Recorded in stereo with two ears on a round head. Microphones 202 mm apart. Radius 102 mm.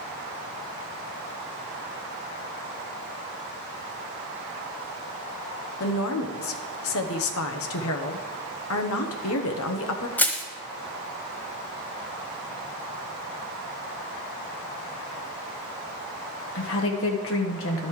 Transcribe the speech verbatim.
The Normans, said these spies to Harold, are not bearded on the upper... I've had a good dream, gentlemen.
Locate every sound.
5.8 s a woman speaking: 65° left (ahead or behind), 1.0 m
10.2 s crushing: 5° left (ahead or behind), 1.2 m
16.6 s a woman speaking: 60° left (ahead or behind), 1.3 m